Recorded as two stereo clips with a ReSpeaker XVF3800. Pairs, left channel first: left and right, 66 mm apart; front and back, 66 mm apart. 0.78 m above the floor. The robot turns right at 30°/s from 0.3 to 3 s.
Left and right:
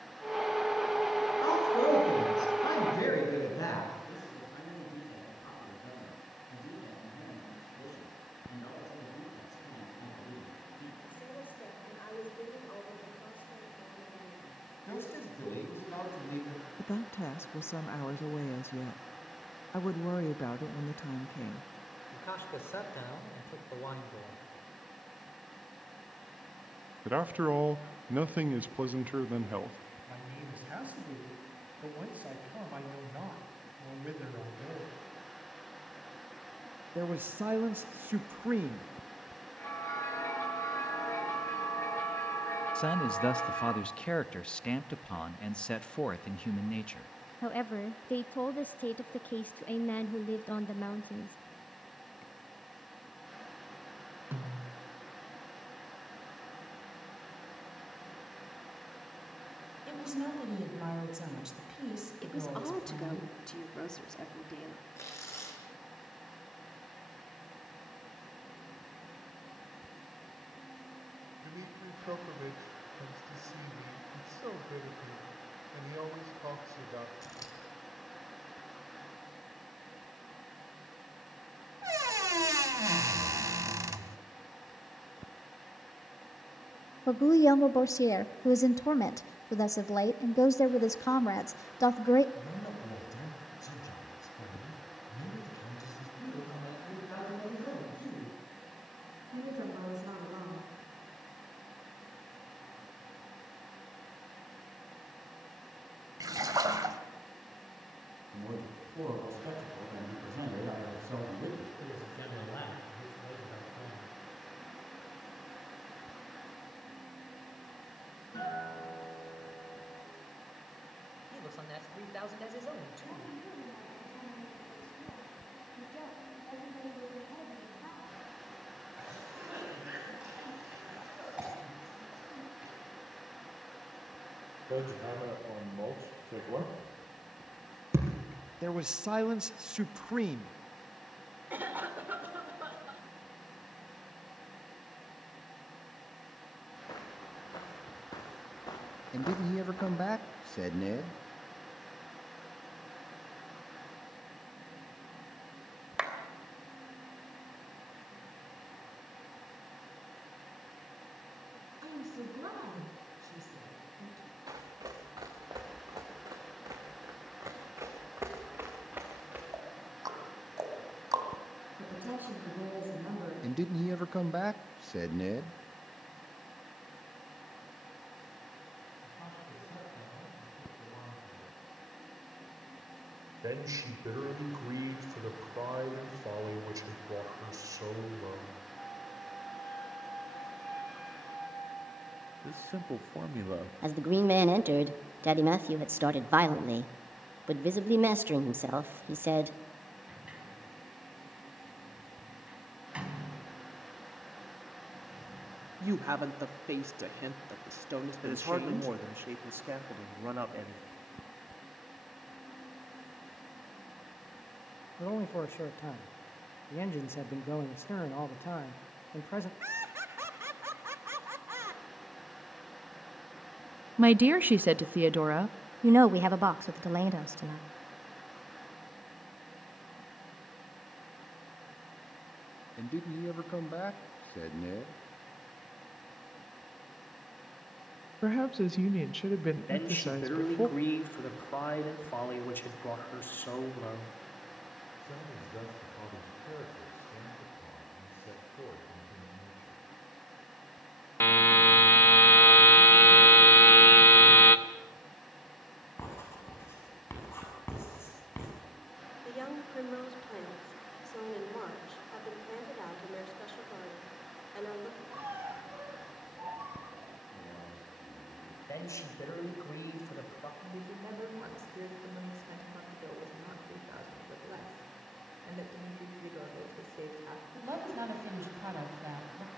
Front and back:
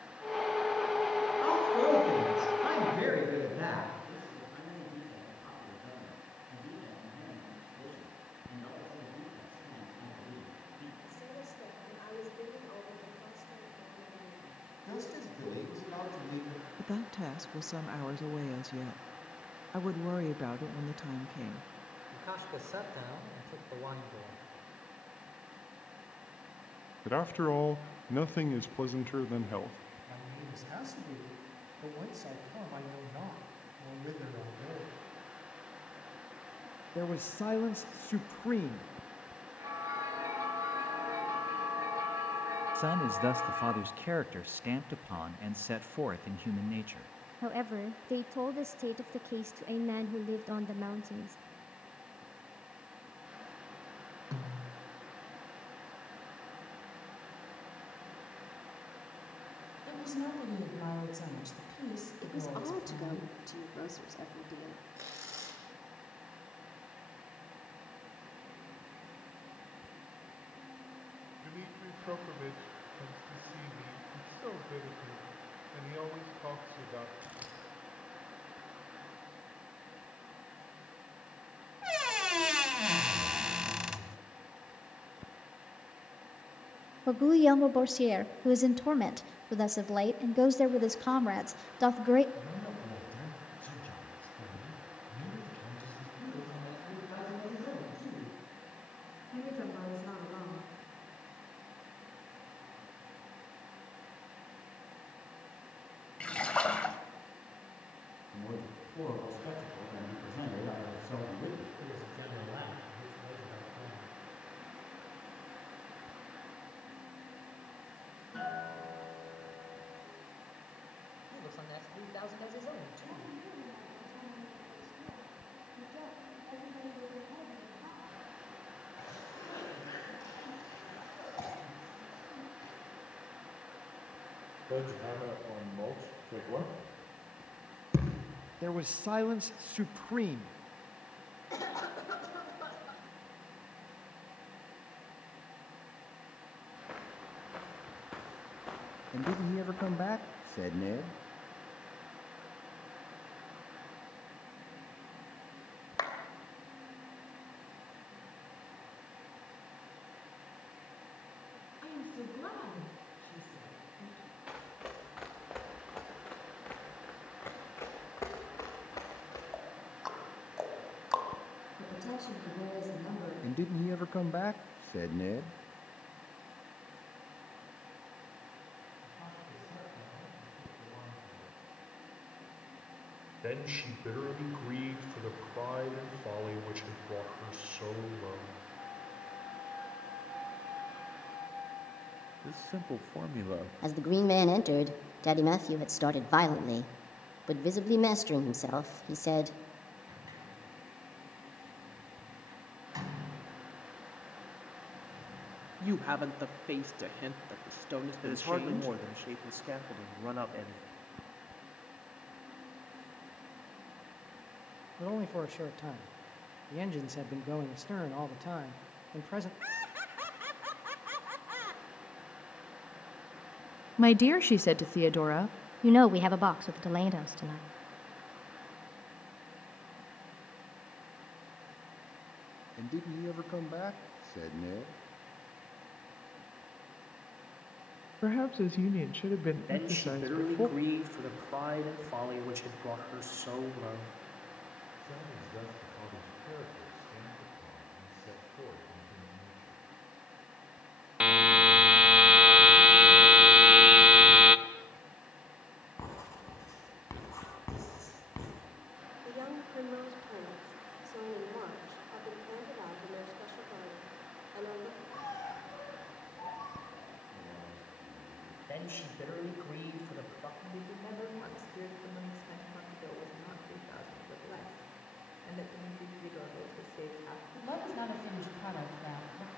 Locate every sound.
1.4 s a woman speaking: 70° left, 8 m; by 3.9 s 120° left, 8 m
4.1 s a man speaking: 65° left, 10 m
11.0 s a woman speaking: 30° left, 4 m
14.9 s a man speaking: 40° left, 6.5 m
16.8 s a woman speaking: 100° left, 0.5 m
22.1 s a man speaking: 140° left, 3 m
27.1 s a man speaking: 40° right, 0.6 m
30.1 s a man speaking: 155° right, 4 m
37.0 s a man speaking: 45° right, 0.7 m
39.6 s a bell: 145° left, 5 m
42.8 s a man speaking: 155° left, 0.6 m
47.4 s a woman speaking: 145° left, 0.6 m
54.3 s a snare drum: 140° right, 4.5 m
59.9 s a woman speaking: 10° right, 4.5 m
62.2 s a woman speaking: 15° left, 2 m
65.0 s tearing paper: 135° left, 6 m
71.4 s a man speaking: 115° right, 2.5 m
77.2 s scissors: 115° left, 3.5 m
81.8 s a squeak: 100° right, 1.1 m
87.1 s a woman speaking: 95° left, 0.8 m
92.3 s a man speaking: 70° left, 4 m
96.2 s a man speaking: 30° left, 9.5 m
99.3 s a woman speaking: 75° right, 8 m
106.2 s a splash: 70° right, 2 m
108.3 s a man speaking: 45° right, 6.5 m
111.8 s a man speaking: 140° left, 4.5 m
118.3 s a guitar: 90° left, 10 m
121.3 s a man speaking: straight ahead, 3 m
123.0 s a woman speaking: 165° left, 6 m
129.0 s a cough: 15° right, 5.5 m
134.7 s hammering: 130° right, 5 m
138.6 s a man speaking: 150° right, 0.6 m
141.5 s a cough: 30° right, 3.5 m
146.9 s footsteps: 105° left, 4 m; by 150.0 s 80° left, 3.5 m
149.1 s a man speaking: 15° left, 0.8 m
156.0 s a clap: 10° right, 3 m
161.8 s a woman speaking: 65° right, 7 m
164.5 s running footsteps: 105° right, 4.5 m; by 169.4 s 25° right, 5 m
169.5 s ticking: 100° right, 2.5 m
171.8 s a woman speaking: 25° right, 7.5 m
173.4 s a man speaking: 5° right, 0.6 m
179.0 s a man speaking: 45° left, 5.5 m
183.4 s a man speaking: 105° right, 3.5 m
188.7 s a flute: 30° left, 9 m
192.4 s a man speaking: 130° right, 0.9 m
193.8 s a woman speaking: 35° right, 0.8 m
200.1 s a sliding door: 160° right, 3.5 m
205.8 s a woman speaking: 125° right, 1.2 m
208.2 s a man speaking: 130° right, 1.4 m
215.0 s a man speaking: 95° left, 0.9 m
219.6 s laughter: 130° right, 1.6 m
224.0 s a woman speaking: 35° right, 0.5 m
225.8 s a woman speaking: 115° right, 0.5 m
232.8 s a man speaking: 30° left, 0.8 m
238.2 s a woman speaking: 10° left, 0.7 m
239.7 s a man speaking: 145° left, 2 m
245.0 s a man speaking: 45° left, 3 m
251.2 s a buzzer: 120° left, 0.9 m
256.0 s writing: 40° left, 7.5 m
259.2 s a woman speaking: 175° left, 3 m
265.1 s a squeak: 35° right, 2.5 m
267.3 s a man speaking: 65° left, 10 m
268.7 s a man speaking: 55° left, 4 m
270.6 s a woman speaking: 45° right, 3 m
277.5 s a woman speaking: 45° right, 5 m